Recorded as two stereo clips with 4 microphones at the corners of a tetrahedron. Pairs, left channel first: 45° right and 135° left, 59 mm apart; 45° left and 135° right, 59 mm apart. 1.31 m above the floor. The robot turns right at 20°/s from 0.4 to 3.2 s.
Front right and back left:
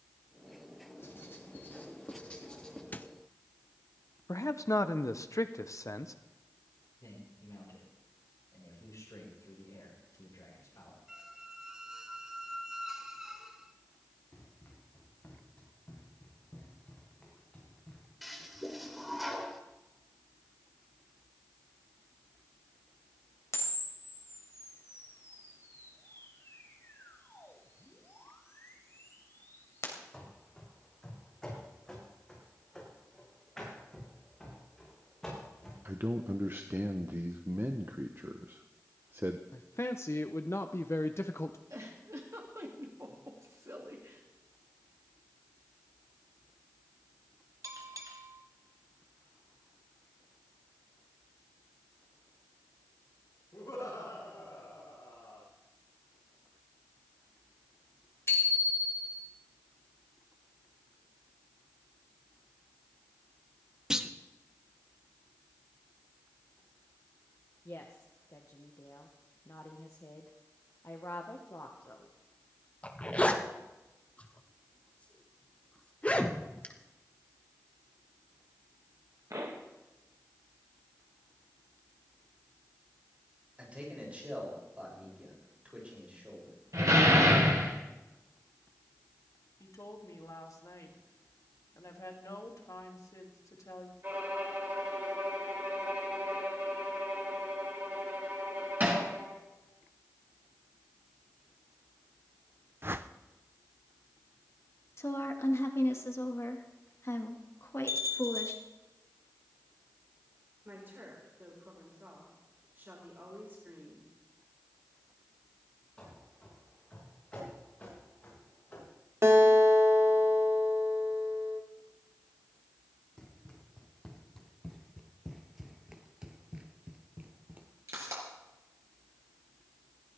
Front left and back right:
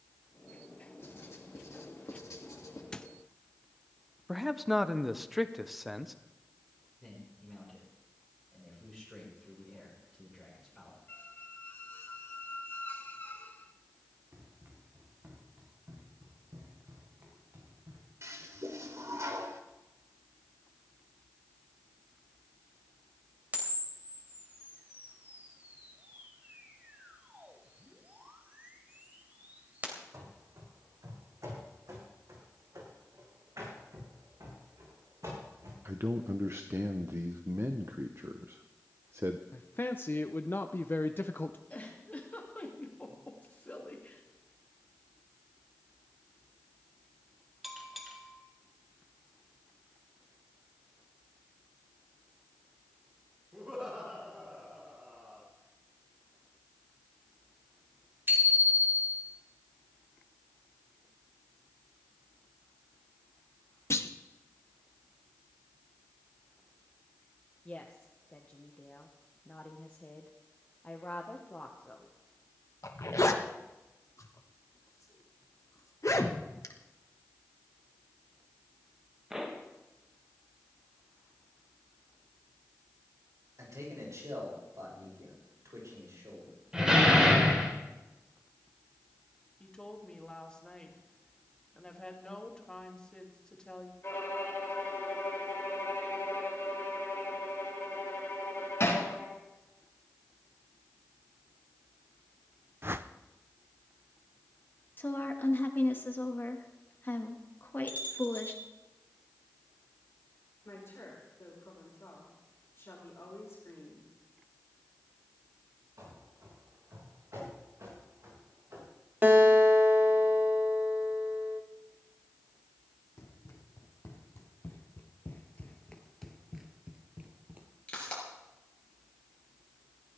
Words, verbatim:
Perhaps not in the strictest sense. I don't understand these men creatures, said... I fancy it would not be very difficult. I know, silly. Yes, said Jimmie Dale, nodding his head. I rather thought so. I'm taking a chill, thought Negan, twitching his shoulder. He told me last night, and I've had no time since to tell you. So our unhappiness is over. I'm quite foolish. My turf, though Provençal, shall be always green.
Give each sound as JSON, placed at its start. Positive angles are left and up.
{"t": 1.0, "sound": "writing", "azimuth_deg": 0, "distance_m": 2.5}
{"t": 2.9, "sound": "a squeak", "azimuth_deg": -15, "distance_m": 0.5}
{"t": 4.3, "sound": "a man speaking", "azimuth_deg": -50, "distance_m": 0.7}
{"t": 7.0, "sound": "a man speaking", "azimuth_deg": -55, "distance_m": 5.0}
{"t": 11.1, "sound": "a squeak", "azimuth_deg": 60, "distance_m": 1.0}
{"t": 14.3, "sound": "running footsteps", "azimuth_deg": -85, "distance_m": 6.0}
{"t": 18.2, "sound": "a toilet flushing", "azimuth_deg": -135, "distance_m": 1.5}
{"t": 23.5, "sound": "a camera shutter", "azimuth_deg": -75, "distance_m": 3.0}
{"t": 30.1, "sound": "running footsteps", "azimuth_deg": -120, "distance_m": 4.5}
{"t": 35.9, "sound": "a man speaking", "azimuth_deg": -175, "distance_m": 0.8}
{"t": 39.5, "sound": "a man speaking", "azimuth_deg": -5, "distance_m": 0.7}
{"t": 41.7, "sound": "a giggle", "azimuth_deg": 105, "distance_m": 2.5}
{"t": 47.6, "sound": "a bell", "azimuth_deg": 140, "distance_m": 1.7}
{"t": 53.5, "sound": "laughter", "azimuth_deg": -65, "distance_m": 9.5}
{"t": 58.3, "sound": "a bicycle bell", "azimuth_deg": -85, "distance_m": 3.5}
{"t": 63.9, "sound": "a clunk", "azimuth_deg": 55, "distance_m": 0.9}
{"t": 67.7, "sound": "a woman speaking", "azimuth_deg": -20, "distance_m": 1.3}
{"t": 72.8, "sound": "a zipper", "azimuth_deg": 20, "distance_m": 1.2}
{"t": 79.3, "sound": "a pop", "azimuth_deg": 145, "distance_m": 1.9}
{"t": 83.6, "sound": "a man speaking", "azimuth_deg": -160, "distance_m": 6.5}
{"t": 86.7, "sound": "a door slam", "azimuth_deg": 150, "distance_m": 3.5}
{"t": 89.6, "sound": "a woman speaking", "azimuth_deg": -30, "distance_m": 2.5}
{"t": 94.0, "sound": "a violin", "azimuth_deg": 85, "distance_m": 5.5}
{"t": 98.8, "sound": "hammering", "azimuth_deg": 80, "distance_m": 3.0}
{"t": 102.8, "sound": "a whoosh", "azimuth_deg": 180, "distance_m": 0.6}
{"t": 105.0, "sound": "a woman speaking", "azimuth_deg": -5, "distance_m": 1.7}
{"t": 107.9, "sound": "a bell", "azimuth_deg": 105, "distance_m": 4.0}
{"t": 110.7, "sound": "a woman speaking", "azimuth_deg": 80, "distance_m": 4.5}
{"t": 116.0, "sound": "running footsteps", "azimuth_deg": -120, "distance_m": 8.5}
{"t": 119.2, "sound": "a guitar", "azimuth_deg": 170, "distance_m": 1.7}
{"t": 123.2, "sound": "running footsteps", "azimuth_deg": 30, "distance_m": 3.0}
{"t": 127.9, "sound": "a pop", "azimuth_deg": 110, "distance_m": 5.5}